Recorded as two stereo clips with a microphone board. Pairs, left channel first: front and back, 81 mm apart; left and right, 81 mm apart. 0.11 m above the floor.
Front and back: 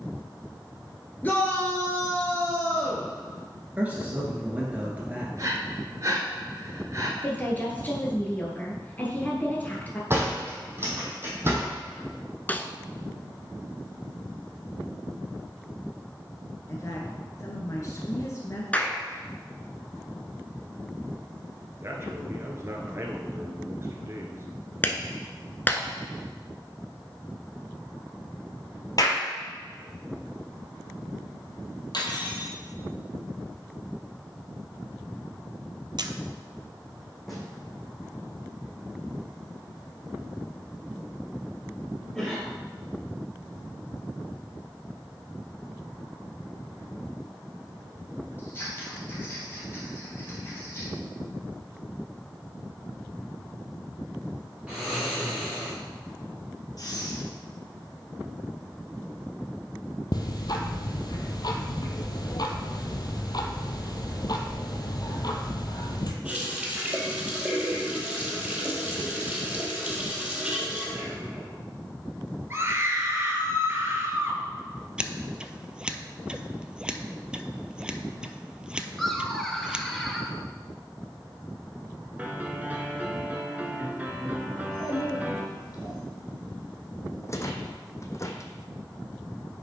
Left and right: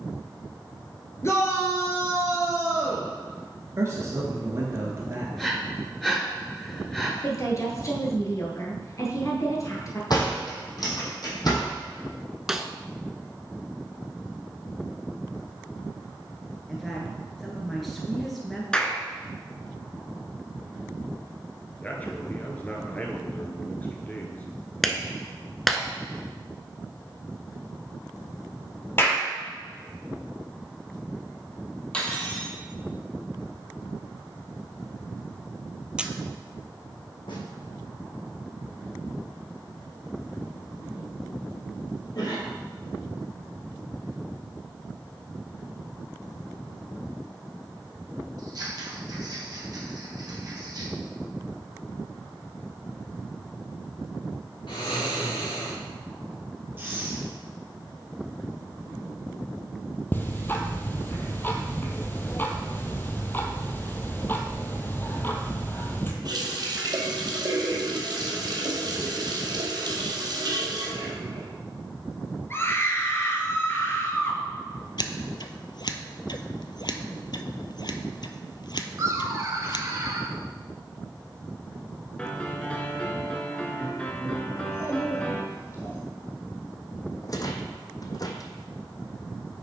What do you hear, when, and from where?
1.2 s a shout: 55° left, 1.5 m
3.8 s a man speaking: 120° right, 1.6 m
5.4 s breathing: 175° left, 2 m
7.2 s a woman speaking: 60° left, 2 m
10.1 s a door slam: 120° left, 2.5 m
12.5 s a snare drum: 15° right, 0.5 m
16.7 s a woman speaking: straight ahead, 1.5 m
18.7 s a clap: 30° left, 1.1 m
21.8 s a man speaking: 150° left, 1.5 m
24.8 s a clap: 5° left, 0.9 m
29.0 s a clap: 35° left, 2 m
31.9 s cutlery clinking: 15° left, 1.9 m
36.0 s a camera shutter: 165° right, 0.6 m
37.3 s a snare drum: 90° left, 2.5 m
42.1 s a cough: 85° left, 3 m
48.4 s scissors: 60° right, 3 m
54.7 s snoring: 100° left, 3 m
56.8 s breathing: 30° right, 2.5 m
60.1 s ticking: 25° left, 1.0 m
66.2 s a running tap: 105° right, 1.8 m
72.5 s a scream: 135° left, 1.5 m
75.0 s scissors: 100° left, 0.5 m
79.0 s laughter: 85° right, 1.4 m
82.2 s a piano: 145° left, 1.0 m
84.6 s a child speaking: 35° left, 2.5 m
87.2 s a rattle: 50° left, 0.8 m